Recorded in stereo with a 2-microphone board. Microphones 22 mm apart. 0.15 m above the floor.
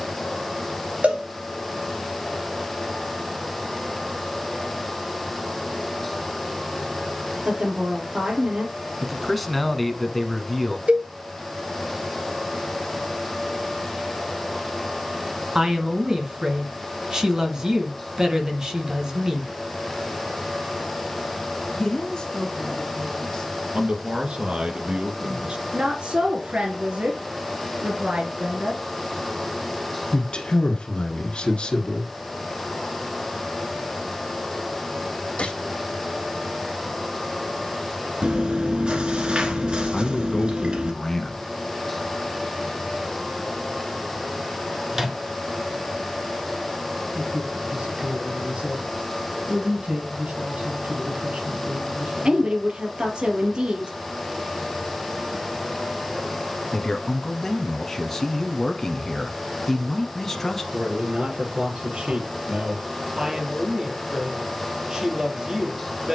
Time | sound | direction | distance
1.0 | a cowbell | 85° right | 3.5 m
7.5 | a woman speaking | 40° right (ahead or behind) | 4.5 m
9.0 | a man speaking | 5° left (ahead or behind) | 1.2 m
10.9 | a cowbell | 65° right (ahead or behind) | 0.8 m
15.6 | a woman speaking | 25° right (ahead or behind) | 1.7 m
21.7 | a woman speaking | 40° left (ahead or behind) | 3 m
23.7 | a man speaking | 50° right (ahead or behind) | 1.9 m
25.7 | a woman speaking | 50° right (ahead or behind) | 2 m
30.1 | a man speaking | 50° left (ahead or behind) | 1.8 m
35.4 | a gunshot | 55° left (ahead or behind) | 1.8 m
38.2 | chewing | 50° right (ahead or behind) | 1.6 m
39.9 | a man speaking | 20° left (ahead or behind) | 1.7 m
44.9 | a microwave | 25° right (ahead or behind) | 1.4 m
47.1 | a man speaking | 65° right (ahead or behind) | 3.5 m
52.2 | a woman speaking | 40° right (ahead or behind) | 3 m
56.7 | a man speaking | 15° left (ahead or behind) | 1.0 m
60.7 | a man speaking | 50° right (ahead or behind) | 4 m
63.2 | a woman speaking | 15° right (ahead or behind) | 3 m